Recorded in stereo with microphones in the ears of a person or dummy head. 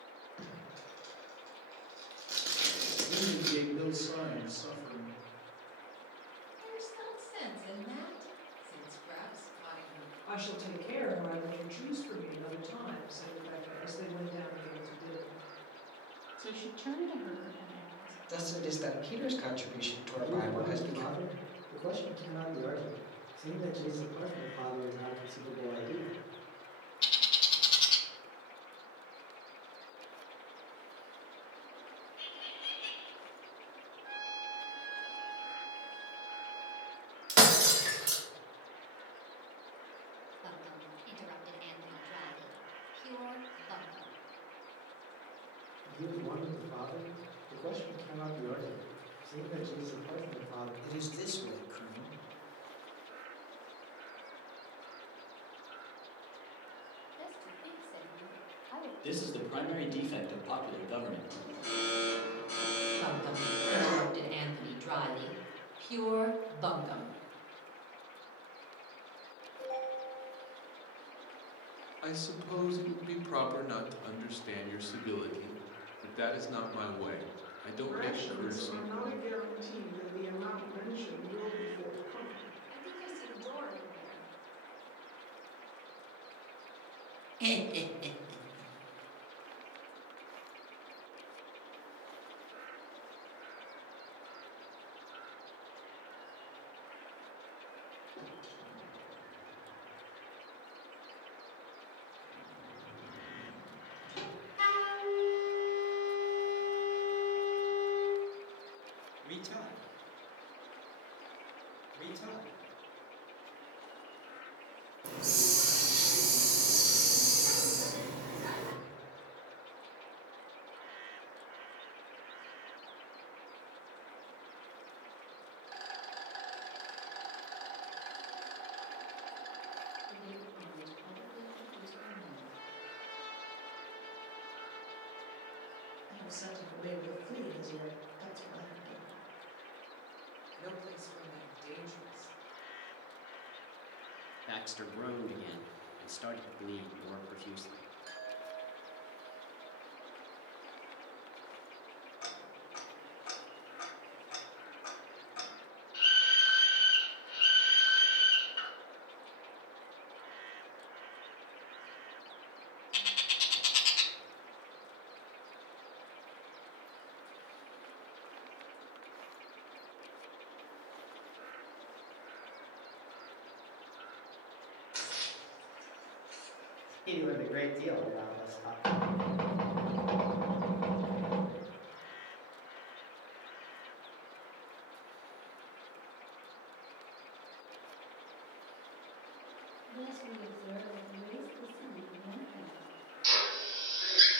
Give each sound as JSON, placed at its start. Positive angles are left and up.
{"t": 0.4, "sound": "tape being pulled", "side_deg": -20, "distance_m": 0.9}
{"t": 3.1, "sound": "a man speaking", "side_deg": -50, "distance_m": 1.2}
{"t": 6.6, "sound": "a woman speaking", "side_deg": 10, "distance_m": 1.8}
{"t": 10.3, "sound": "a woman speaking", "side_deg": 45, "distance_m": 1.1}
{"t": 16.4, "sound": "a woman speaking", "side_deg": -5, "distance_m": 0.5}
{"t": 18.3, "sound": "a man speaking", "side_deg": -5, "distance_m": 1.2}
{"t": 20.1, "sound": "a man speaking", "side_deg": -45, "distance_m": 1.3}
{"t": 27.0, "sound": "a bird", "side_deg": 30, "distance_m": 0.5}
{"t": 32.2, "sound": "laughter", "side_deg": 55, "distance_m": 0.7}
{"t": 34.0, "sound": "a trumpet", "side_deg": -20, "distance_m": 0.5}
{"t": 37.3, "sound": "breaking glass", "side_deg": -45, "distance_m": 1.9}
{"t": 40.4, "sound": "a woman speaking", "side_deg": -45, "distance_m": 0.9}
{"t": 45.9, "sound": "a man speaking", "side_deg": -20, "distance_m": 1.1}
{"t": 50.8, "sound": "a man speaking", "side_deg": 80, "distance_m": 0.7}
{"t": 57.2, "sound": "a woman speaking", "side_deg": 25, "distance_m": 0.5}
{"t": 59.0, "sound": "a man speaking", "side_deg": 30, "distance_m": 1.0}
{"t": 61.3, "sound": "an alarm", "side_deg": 15, "distance_m": 1.8}
{"t": 63.0, "sound": "a woman speaking", "side_deg": -40, "distance_m": 1.4}
{"t": 69.6, "sound": "a ringtone", "side_deg": 65, "distance_m": 1.8}
{"t": 72.0, "sound": "a man speaking", "side_deg": 70, "distance_m": 0.6}
{"t": 77.8, "sound": "a woman speaking", "side_deg": 10, "distance_m": 1.8}
{"t": 82.7, "sound": "a woman speaking", "side_deg": -25, "distance_m": 1.8}
{"t": 87.4, "sound": "laughter", "side_deg": -50, "distance_m": 0.9}
{"t": 98.2, "sound": "a drawer", "side_deg": 20, "distance_m": 1.9}
{"t": 104.6, "sound": "a flute", "side_deg": 40, "distance_m": 0.7}
{"t": 109.2, "sound": "a man speaking", "side_deg": -60, "distance_m": 0.7}
{"t": 111.9, "sound": "a man speaking", "side_deg": 15, "distance_m": 1.4}
{"t": 115.0, "sound": "a hiss", "side_deg": -40, "distance_m": 0.6}
{"t": 125.7, "sound": "a rattle", "side_deg": -55, "distance_m": 0.8}
{"t": 130.1, "sound": "a woman speaking", "side_deg": -5, "distance_m": 1.5}
{"t": 132.5, "sound": "a trumpet", "side_deg": 10, "distance_m": 1.5}
{"t": 136.1, "sound": "a woman speaking", "side_deg": -55, "distance_m": 1.1}
{"t": 140.6, "sound": "a woman speaking", "side_deg": -20, "distance_m": 1.1}
{"t": 144.5, "sound": "a man speaking", "side_deg": 70, "distance_m": 0.5}
{"t": 148.1, "sound": "a chime", "side_deg": -50, "distance_m": 0.7}
{"t": 152.2, "sound": "ticking", "side_deg": 65, "distance_m": 0.7}
{"t": 155.9, "sound": "a scream", "side_deg": 20, "distance_m": 0.9}
{"t": 162.9, "sound": "a bird", "side_deg": 90, "distance_m": 0.5}
{"t": 174.9, "sound": "a splash", "side_deg": -10, "distance_m": 1.7}
{"t": 177.1, "sound": "a man speaking", "side_deg": 65, "distance_m": 0.8}
{"t": 178.8, "sound": "knocking", "side_deg": 5, "distance_m": 1.4}
{"t": 189.9, "sound": "a woman speaking", "side_deg": -45, "distance_m": 1.6}
{"t": 193.2, "sound": "a drill", "side_deg": -25, "distance_m": 1.9}